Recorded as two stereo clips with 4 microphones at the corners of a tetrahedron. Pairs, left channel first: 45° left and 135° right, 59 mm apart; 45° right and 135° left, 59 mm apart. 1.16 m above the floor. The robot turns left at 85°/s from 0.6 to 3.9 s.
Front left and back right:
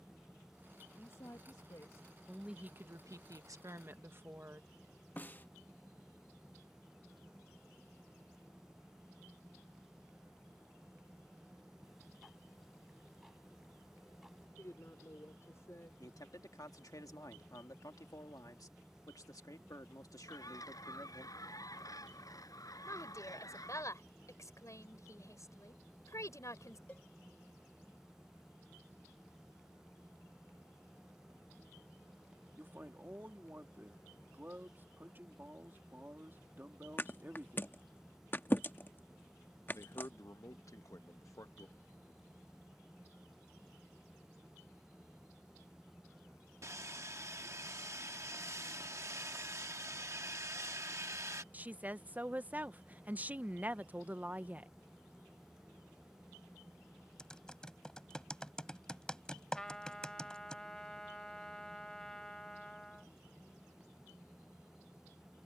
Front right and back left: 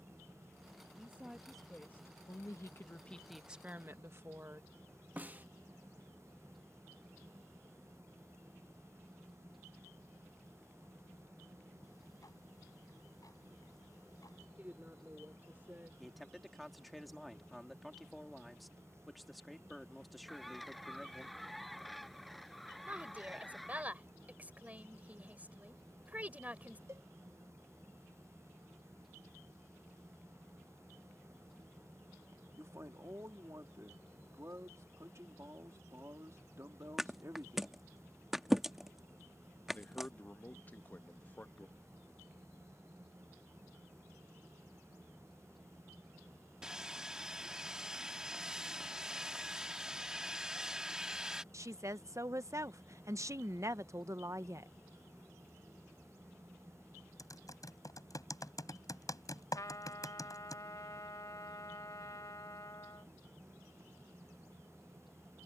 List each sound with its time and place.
1.0 s a woman speaking: 90° left; by 2.2 s 10° right
2.3 s a woman speaking: 45° right; by 4.7 s 175° left
5.2 s a snare drum: 85° left
11.8 s ticking: 50° right
14.6 s a woman speaking: 80° left
16.0 s a man speaking: 45° left
20.3 s a bird: 45° left
22.8 s a woman speaking: 70° left
26.9 s a cowbell: 105° left
32.6 s a man speaking: 170° left
37.0 s a thud: 55° left
39.7 s a man speaking: 15° left
46.6 s sawing: 150° right
51.5 s a woman speaking: 160° left
57.2 s typing on a keyboard: 35° right
59.5 s a trumpet: 35° right